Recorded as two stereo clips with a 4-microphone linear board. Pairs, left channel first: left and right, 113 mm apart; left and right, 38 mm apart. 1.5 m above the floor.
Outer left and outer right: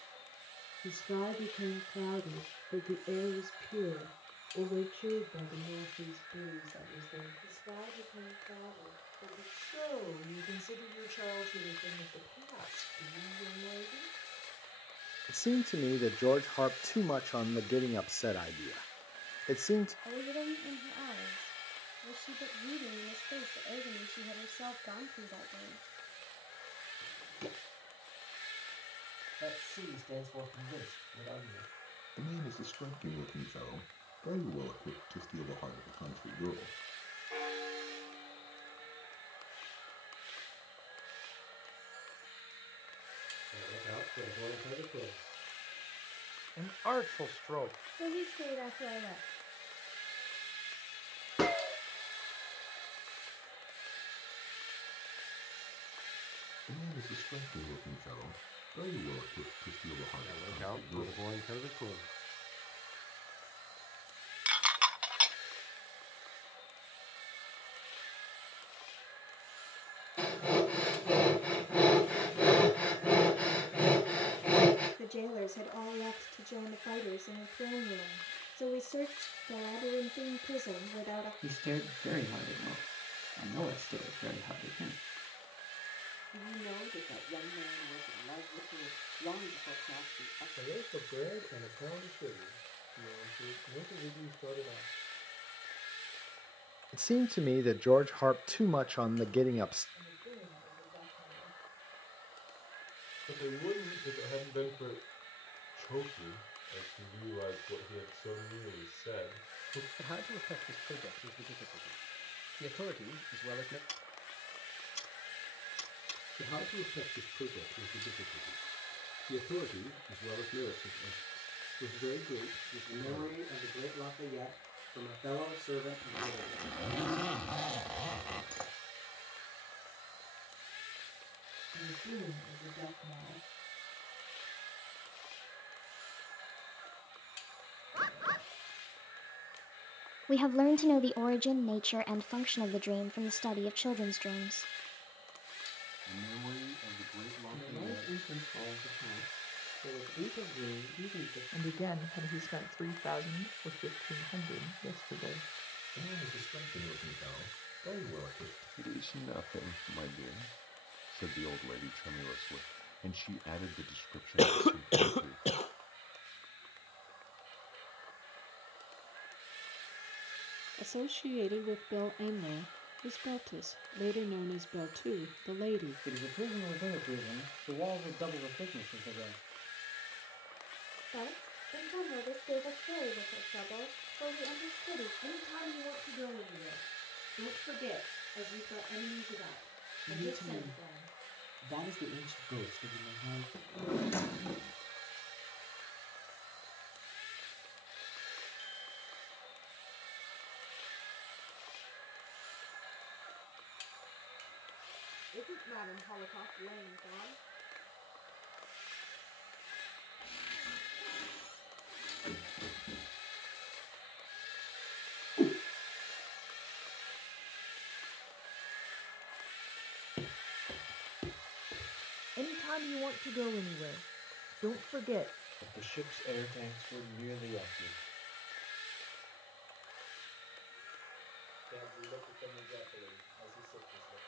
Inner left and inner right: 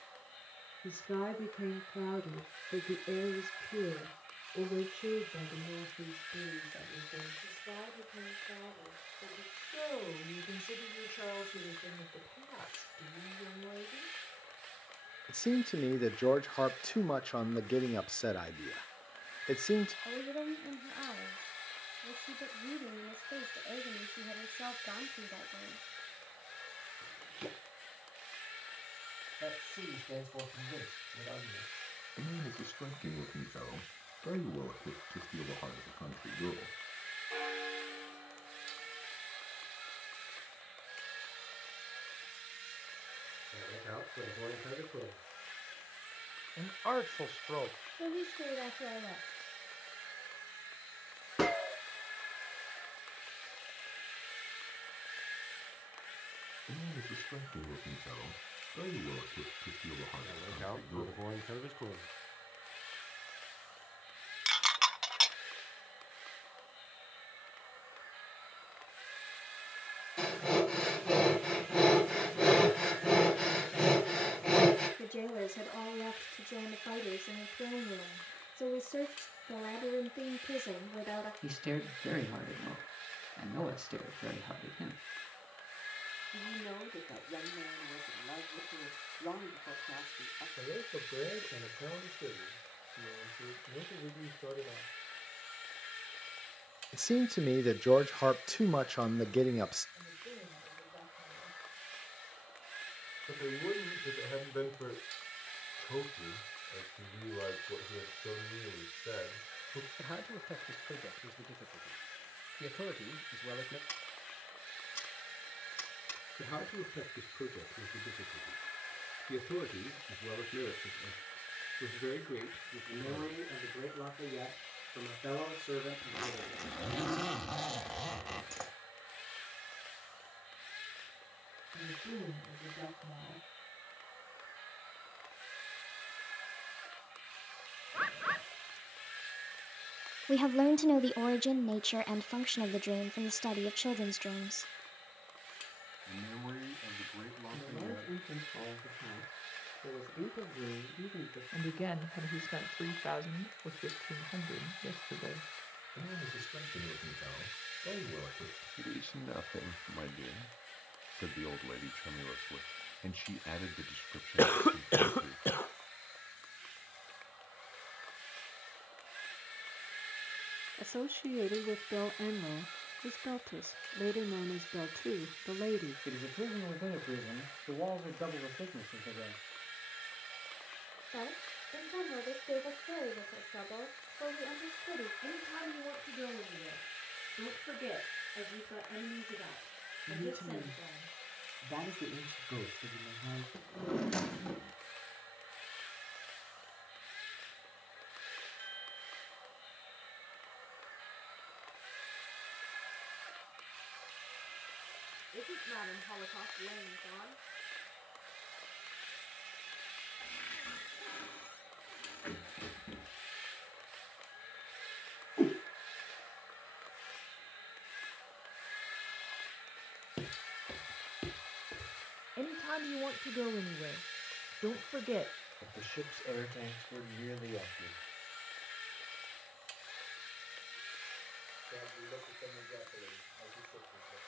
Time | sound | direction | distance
0.8 | a woman speaking | 50° left (ahead or behind) | 4.5 m
7.4 | a woman speaking | 45° right (ahead or behind) | 8 m
9.5 | a woman speaking | 70° left (ahead or behind) | 5.5 m
15.3 | a man speaking | 25° left (ahead or behind) | 0.7 m
20.1 | a woman speaking | 45° right (ahead or behind) | 2 m
27.0 | a drawer | 25° right (ahead or behind) | 9 m
29.4 | a man speaking | 30° right (ahead or behind) | 9 m
32.2 | a man speaking | 70° left (ahead or behind) | 1.9 m
37.3 | a bell | 40° right (ahead or behind) | 9 m
43.5 | a man speaking | 65° right (ahead or behind) | 5.5 m
46.6 | a man speaking | 5° left (ahead or behind) | 0.9 m
48.0 | a woman speaking | 5° left (ahead or behind) | 1.3 m
51.4 | a gunshot | centre (ahead or behind) | 1.5 m
56.7 | a man speaking | 55° left (ahead or behind) | 2.5 m
60.2 | a man speaking | 10° left (ahead or behind) | 1.1 m
64.5 | dishes clattering | 10° right (ahead or behind) | 0.5 m
70.2 | breathing | 10° left (ahead or behind) | 4.5 m
75.0 | a woman speaking | 85° left | 4.5 m
81.4 | a man speaking | 20° right (ahead or behind) | 3 m
86.3 | a woman speaking | 70° left (ahead or behind) | 3 m
90.6 | a man speaking | 80° left | 5.5 m
96.9 | a man speaking | 10° right (ahead or behind) | 0.6 m
100.0 | a woman speaking | 50° right (ahead or behind) | 7 m
103.3 | a man speaking | 70° left (ahead or behind) | 5.5 m
110.0 | a man speaking | 5° right (ahead or behind) | 1.4 m
113.9 | scissors | 85° left | 6.5 m
116.4 | a man speaking | 55° left (ahead or behind) | 5 m
122.9 | a man speaking | 35° right (ahead or behind) | 4.5 m
126.0 | a zipper | 10° left (ahead or behind) | 1.3 m
131.7 | a woman speaking | 55° right (ahead or behind) | 8 m
137.9 | a bird | 35° right (ahead or behind) | 0.7 m
140.3 | a woman speaking | 10° left (ahead or behind) | 0.6 m
146.1 | a man speaking | 45° right (ahead or behind) | 1.8 m
147.5 | a man speaking | 75° left (ahead or behind) | 5.5 m
151.5 | a woman speaking | 30° left (ahead or behind) | 1.4 m
155.9 | a man speaking | 5° right (ahead or behind) | 6 m
158.8 | a man speaking | 45° left (ahead or behind) | 0.8 m
164.4 | a cough | 70° left (ahead or behind) | 0.5 m
170.8 | a woman speaking | 80° right | 0.8 m
176.1 | a man speaking | 25° right (ahead or behind) | 2 m
181.1 | a woman speaking | 55° left (ahead or behind) | 2 m
185.2 | a woman speaking | 30° right (ahead or behind) | 5 m
190.1 | a man speaking | 50° right (ahead or behind) | 2.5 m
193.5 | a drawer | 20° left (ahead or behind) | 0.8 m
198.6 | a chime | 70° left (ahead or behind) | 2.5 m
205.3 | a woman speaking | 55° left (ahead or behind) | 3.5 m
210.2 | a cupboard door | 55° left (ahead or behind) | 1.4 m
215.4 | a whoosh | 85° left | 2.5 m
220.2 | footsteps | 20° right (ahead or behind) | 3 m
222.4 | a woman speaking | 25° right (ahead or behind) | 0.8 m
225.6 | a man speaking | 85° left | 6 m
231.7 | a man speaking | 50° right (ahead or behind) | 6 m